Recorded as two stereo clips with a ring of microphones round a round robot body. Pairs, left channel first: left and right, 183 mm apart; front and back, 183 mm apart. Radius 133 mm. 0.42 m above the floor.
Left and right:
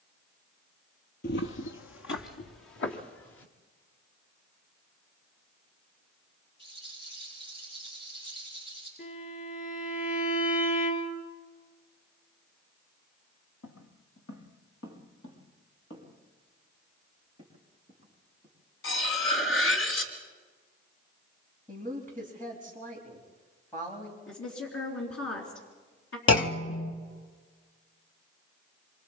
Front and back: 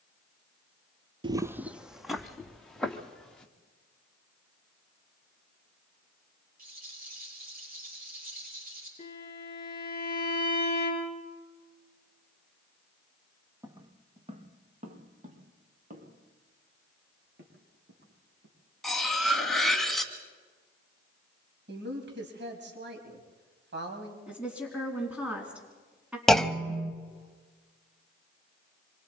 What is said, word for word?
He moved his head slightly, following as Mister Irwin paused.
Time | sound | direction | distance
1.2 | footsteps | 125° left | 0.5 m
6.6 | a rattle | 140° left | 9 m
9.0 | a violin | 55° left | 7 m
13.6 | footsteps | 110° left | 2.5 m
18.8 | cutlery clinking | 90° left | 2 m
21.7 | a woman speaking | 170° left | 3.5 m
24.3 | a woman speaking | 95° left | 4 m
26.3 | a clunk | 90° left | 1.2 m